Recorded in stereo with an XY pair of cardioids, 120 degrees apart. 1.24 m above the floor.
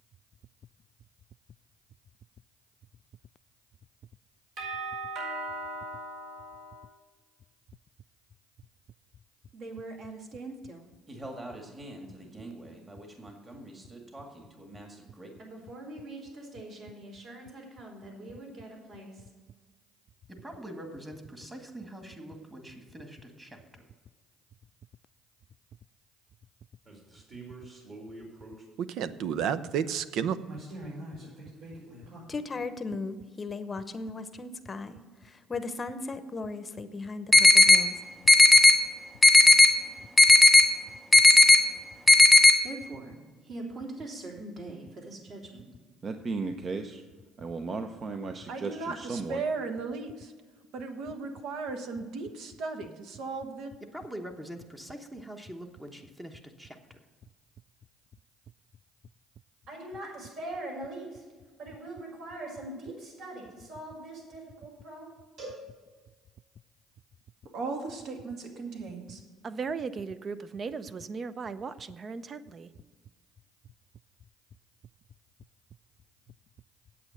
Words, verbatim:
They were at a standstill. He held out his hand to the gangway by which Montgomery stood talking to a massive grate. And before we reached the station, the assurance had come that we would get a place. It probably represents precisely how she looked when she finished a chapter. As the steamer slowly approached... We can't do that. They'd skin up. My staring eyes are fixed vacantly upon. Too tired to move, he lay watching the western sky, where the sun set gloriously behind the purple hills. Therefore, he appointed a certain day for this judgment. That being the case, I will modify my suggestion somewhat. I do not despair in the least, but it will require some deep study to solve the... It probably represents precisely how she looked when she finished a chapter. I do not despair in the least, but it will require some deep study to solve this difficult problem. For all the statements it contains... A variegated group of natives was nearby watching her intently.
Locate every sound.
4.6 s a doorbell: 65° right, 5 m
9.5 s a woman speaking: 50° right, 2 m
11.1 s a man speaking: 20° right, 1.9 m
15.4 s a woman speaking: 50° right, 4 m
20.3 s a man speaking: 15° right, 1.9 m
26.9 s a man speaking: 35° right, 2.5 m
28.8 s a man speaking: 70° right, 0.6 m
30.5 s a man speaking: 70° right, 5.5 m
32.3 s a woman speaking: 25° left, 0.8 m
37.3 s an alarm: 5° left, 1.3 m
42.6 s a woman speaking: 45° right, 3.5 m
46.0 s a man speaking: 35° right, 0.7 m
48.5 s a woman speaking: 70° right, 1.3 m
53.8 s a man speaking: 10° right, 1.0 m
59.7 s a woman speaking: 65° right, 6 m
65.4 s a cowbell: 55° right, 5 m
67.5 s a woman speaking: 60° right, 2.5 m
69.4 s a woman speaking: 35° right, 0.6 m